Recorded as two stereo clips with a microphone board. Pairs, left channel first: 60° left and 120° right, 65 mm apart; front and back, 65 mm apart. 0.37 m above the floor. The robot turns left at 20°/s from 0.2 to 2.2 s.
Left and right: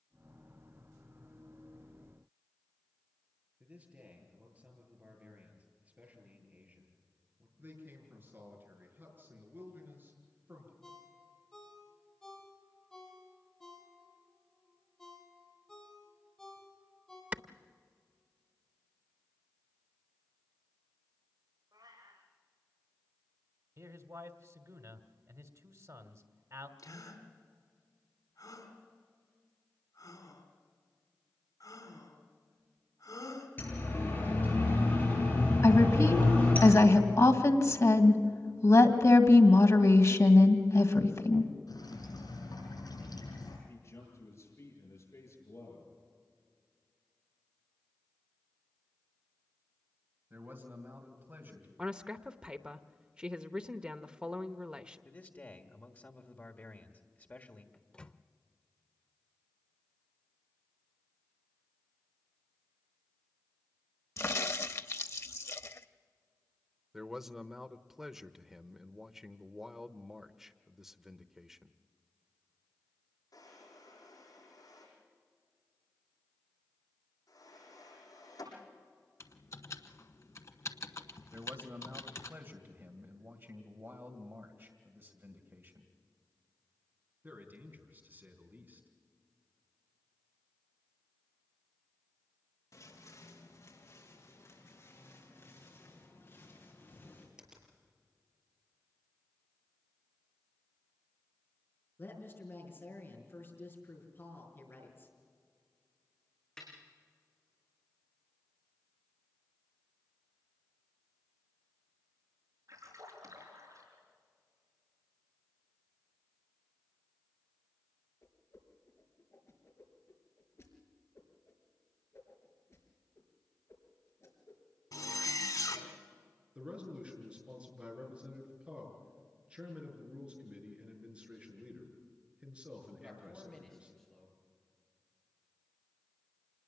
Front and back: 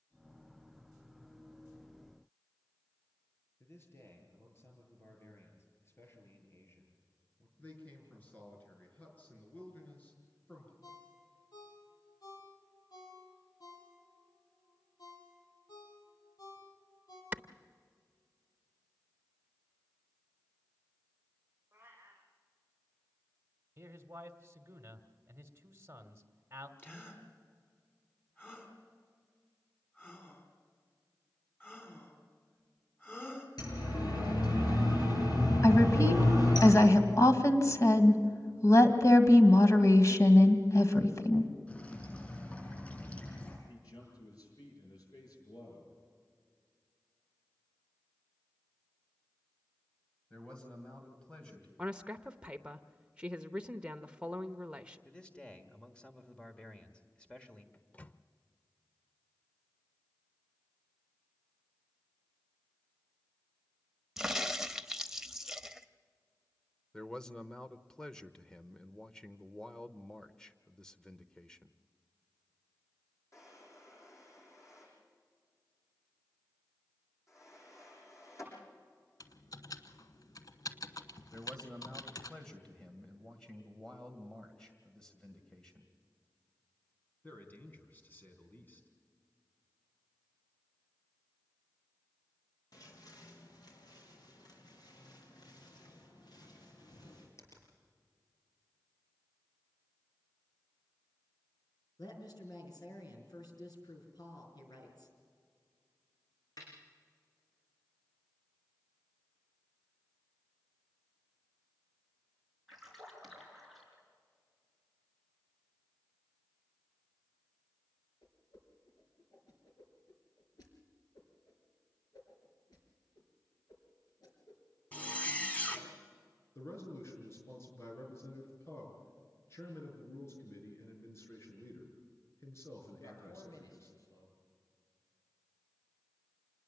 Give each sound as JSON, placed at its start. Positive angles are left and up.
{"t": 3.6, "sound": "a man speaking", "azimuth_deg": -55, "distance_m": 6.0}
{"t": 7.6, "sound": "a man speaking", "azimuth_deg": -65, "distance_m": 6.0}
{"t": 10.8, "sound": "a ringtone", "azimuth_deg": -20, "distance_m": 5.5}
{"t": 17.3, "sound": "a clap", "azimuth_deg": -150, "distance_m": 0.6}
{"t": 21.7, "sound": "a cat meowing", "azimuth_deg": -115, "distance_m": 5.5}
{"t": 23.8, "sound": "a man speaking", "azimuth_deg": -135, "distance_m": 1.7}
{"t": 26.8, "sound": "a gasp", "azimuth_deg": 55, "distance_m": 3.5}
{"t": 33.6, "sound": "a siren", "azimuth_deg": 5, "distance_m": 9.5}
{"t": 35.6, "sound": "a woman speaking", "azimuth_deg": 30, "distance_m": 2.5}
{"t": 41.7, "sound": "dripping", "azimuth_deg": 65, "distance_m": 6.5}
{"t": 43.7, "sound": "a man speaking", "azimuth_deg": 20, "distance_m": 7.5}
{"t": 50.3, "sound": "a man speaking", "azimuth_deg": -70, "distance_m": 3.0}
{"t": 51.8, "sound": "a woman speaking", "azimuth_deg": -150, "distance_m": 0.8}
{"t": 55.0, "sound": "a man speaking", "azimuth_deg": 60, "distance_m": 1.6}
{"t": 57.7, "sound": "a microwave", "azimuth_deg": 10, "distance_m": 0.6}
{"t": 64.2, "sound": "a crack", "azimuth_deg": 100, "distance_m": 0.8}
{"t": 66.9, "sound": "a man speaking", "azimuth_deg": -50, "distance_m": 0.8}
{"t": 73.3, "sound": "a drawer", "azimuth_deg": 40, "distance_m": 8.5}
{"t": 79.2, "sound": "typing on a keyboard", "azimuth_deg": 25, "distance_m": 1.1}
{"t": 81.3, "sound": "a man speaking", "azimuth_deg": -75, "distance_m": 2.0}
{"t": 87.2, "sound": "a man speaking", "azimuth_deg": -60, "distance_m": 4.0}
{"t": 92.7, "sound": "footsteps", "azimuth_deg": 25, "distance_m": 5.0}
{"t": 97.4, "sound": "a finger snap", "azimuth_deg": -40, "distance_m": 5.5}
{"t": 102.0, "sound": "a woman speaking", "azimuth_deg": 5, "distance_m": 5.0}
{"t": 106.6, "sound": "a snare drum", "azimuth_deg": -20, "distance_m": 7.0}
{"t": 112.7, "sound": "a splash", "azimuth_deg": -90, "distance_m": 6.0}
{"t": 118.2, "sound": "a whoosh", "azimuth_deg": 20, "distance_m": 4.0}
{"t": 124.9, "sound": "a zipper", "azimuth_deg": 65, "distance_m": 2.0}
{"t": 126.5, "sound": "a man speaking", "azimuth_deg": -50, "distance_m": 6.5}
{"t": 133.0, "sound": "a man speaking", "azimuth_deg": -25, "distance_m": 6.5}